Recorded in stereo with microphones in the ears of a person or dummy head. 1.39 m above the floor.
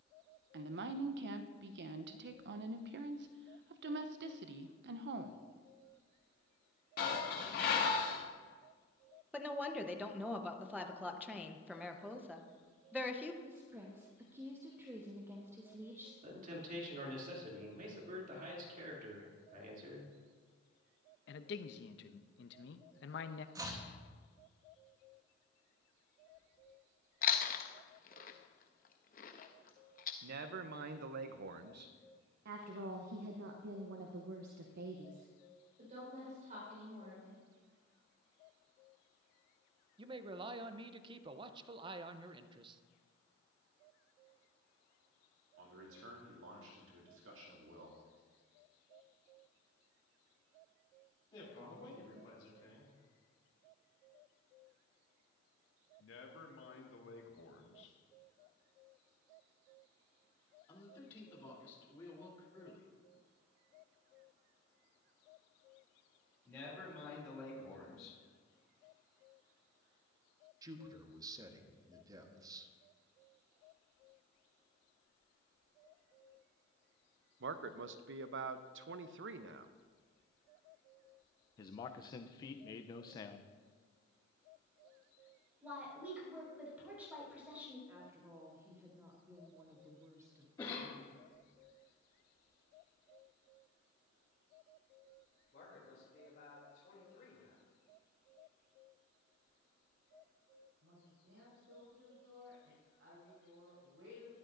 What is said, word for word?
and the mining camp began to take on an appearance of domesticity and home. But no wonder they don't know about the five o'clock train for Mariposa. Very few Sprints accused of treason against his liege. The temptation or necessity may subvert the highest character, I answered. And a dignity entered into me, and my neck... Never mind the Leghorns. After all, he had not been one of the worst of babies. So don't let us talk anymore of it. You may rely on me to keep a watchful eye on her interests. On the return, he launched into a discussion of Will. They have gone away, he replied, Zerkane. Never mind the Leghorns. On the thirteenth of August, we awoke early. Never mind the Leghorns. Jupiter was setting in the depths. Margaret must be about twenty-three now. His moccasined feet made no sound. Why, we could work for the torchlight procession. After all, he had not been one of the worst of Margaret must be about twenty-three now. Must you dance over to the door and I will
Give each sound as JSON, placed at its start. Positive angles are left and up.
{"t": 0.5, "sound": "a woman speaking", "side_deg": -60, "distance_m": 0.7}
{"t": 7.0, "sound": "dishes clattering", "side_deg": 55, "distance_m": 1.8}
{"t": 9.3, "sound": "a woman speaking", "side_deg": 10, "distance_m": 0.9}
{"t": 13.4, "sound": "a woman speaking", "side_deg": -5, "distance_m": 1.1}
{"t": 16.2, "sound": "a man speaking", "side_deg": -45, "distance_m": 3.0}
{"t": 21.3, "sound": "a man speaking", "side_deg": 60, "distance_m": 0.6}
{"t": 23.6, "sound": "chopping", "side_deg": -25, "distance_m": 1.2}
{"t": 27.2, "sound": "chewing", "side_deg": 40, "distance_m": 0.7}
{"t": 30.2, "sound": "a man speaking", "side_deg": -60, "distance_m": 0.7}
{"t": 32.5, "sound": "a woman speaking", "side_deg": -65, "distance_m": 0.7}
{"t": 35.8, "sound": "a woman speaking", "side_deg": -40, "distance_m": 4.5}
{"t": 40.0, "sound": "a man speaking", "side_deg": -25, "distance_m": 0.6}
{"t": 45.6, "sound": "a man speaking", "side_deg": -75, "distance_m": 2.5}
{"t": 51.3, "sound": "a man speaking", "side_deg": 40, "distance_m": 4.5}
{"t": 56.0, "sound": "a man speaking", "side_deg": 80, "distance_m": 1.8}
{"t": 60.7, "sound": "a man speaking", "side_deg": 35, "distance_m": 3.5}
{"t": 66.5, "sound": "a man speaking", "side_deg": 25, "distance_m": 3.0}
{"t": 70.6, "sound": "a man speaking", "side_deg": -15, "distance_m": 1.2}
{"t": 77.4, "sound": "a man speaking", "side_deg": -65, "distance_m": 0.7}
{"t": 81.6, "sound": "a man speaking", "side_deg": 25, "distance_m": 0.6}
{"t": 85.6, "sound": "a woman speaking", "side_deg": 0, "distance_m": 5.0}
{"t": 87.9, "sound": "a woman speaking", "side_deg": -20, "distance_m": 1.9}
{"t": 90.6, "sound": "a cough", "side_deg": 30, "distance_m": 1.6}
{"t": 95.5, "sound": "a man speaking", "side_deg": 65, "distance_m": 3.0}
{"t": 100.8, "sound": "a woman speaking", "side_deg": -90, "distance_m": 4.5}